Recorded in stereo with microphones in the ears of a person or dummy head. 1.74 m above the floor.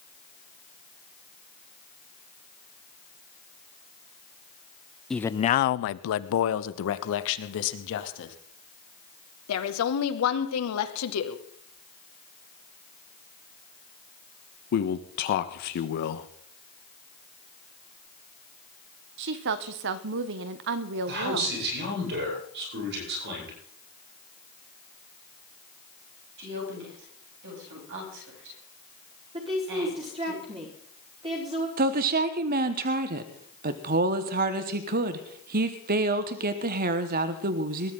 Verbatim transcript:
Even now, my blood boils at the recollection of this injustice. There is only one thing left to do. We will talk, if you will. She felt herself moving in an unreal world. The house is yonder, Scrooge exclaimed. She opened it. It was from Oxford. But these things distract me. They absorb... So the Shaggy Man tried it, but pull as hard as he could, he failed to get the hairs out of the woozy's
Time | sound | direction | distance
5.1 | a man speaking | centre (ahead or behind) | 0.7 m
9.5 | a woman speaking | 85° left | 2 m
14.7 | a man speaking | 50° left (ahead or behind) | 1.2 m
19.2 | a woman speaking | 55° right (ahead or behind) | 1.0 m
21.1 | a man speaking | 55° right (ahead or behind) | 9 m
26.4 | a woman speaking | 65° right (ahead or behind) | 9.5 m
29.3 | a woman speaking | 30° right (ahead or behind) | 4.5 m
31.8 | a woman speaking | 45° right (ahead or behind) | 1.0 m